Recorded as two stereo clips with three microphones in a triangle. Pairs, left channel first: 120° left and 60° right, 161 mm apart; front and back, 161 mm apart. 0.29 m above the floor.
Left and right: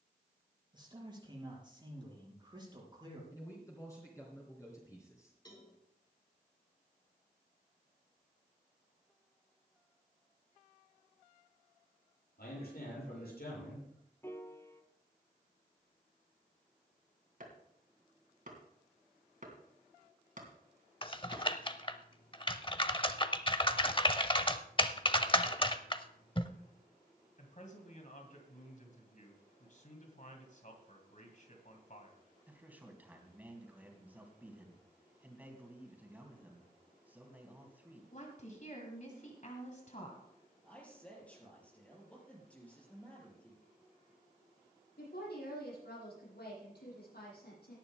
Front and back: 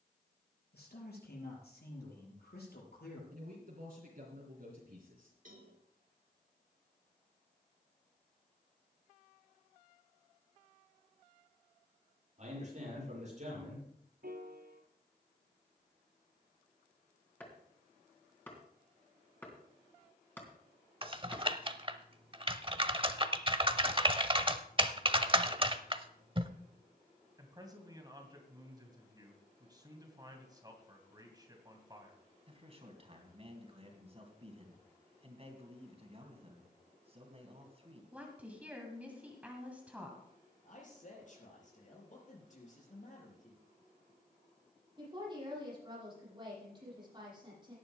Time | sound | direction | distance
0.7 | a man speaking | straight ahead | 6.5 m
3.3 | a man speaking | 170° right | 3 m
5.5 | a cowbell | straight behind | 3 m
12.4 | a man speaking | 135° left | 7.5 m
14.2 | a piano | 165° right | 1.1 m
17.4 | chopping | 75° right | 3 m
21.0 | typing on a keyboard | 150° left | 0.7 m
27.4 | a man speaking | 120° left | 2.5 m
32.5 | a man speaking | 140° right | 3 m
38.1 | a woman speaking | 100° left | 1.9 m
40.6 | a man speaking | 40° left | 5.5 m
45.0 | a woman speaking | 120° left | 8.5 m